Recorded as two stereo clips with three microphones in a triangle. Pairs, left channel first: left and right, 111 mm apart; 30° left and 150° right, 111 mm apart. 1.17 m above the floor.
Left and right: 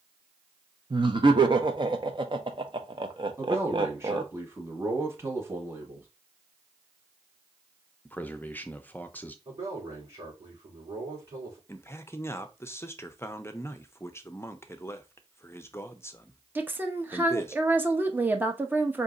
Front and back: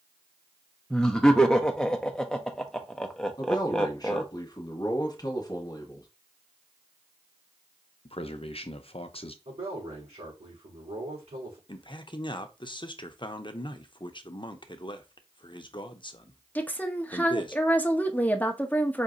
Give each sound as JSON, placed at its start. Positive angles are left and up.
{"t": 0.9, "sound": "laughter", "azimuth_deg": -55, "distance_m": 0.7}
{"t": 3.4, "sound": "a man speaking", "azimuth_deg": -25, "distance_m": 1.3}
{"t": 8.1, "sound": "a man speaking", "azimuth_deg": 20, "distance_m": 0.5}
{"t": 9.4, "sound": "a man speaking", "azimuth_deg": -145, "distance_m": 3.5}
{"t": 11.7, "sound": "a man speaking", "azimuth_deg": 35, "distance_m": 0.5}
{"t": 16.6, "sound": "a woman speaking", "azimuth_deg": -35, "distance_m": 0.7}